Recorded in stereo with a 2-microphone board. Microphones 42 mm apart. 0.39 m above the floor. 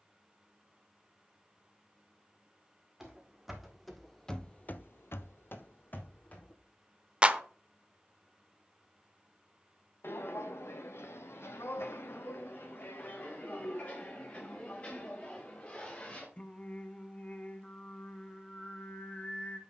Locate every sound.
3.0 s running footsteps: 10° right (ahead or behind), 2.0 m; by 6.5 s 40° left (ahead or behind), 1.9 m
7.2 s a clap: 25° right (ahead or behind), 0.7 m
10.0 s footsteps: 60° left (ahead or behind), 1.1 m; by 16.3 s 25° left (ahead or behind), 3 m
16.4 s singing: 25° left (ahead or behind), 1.0 m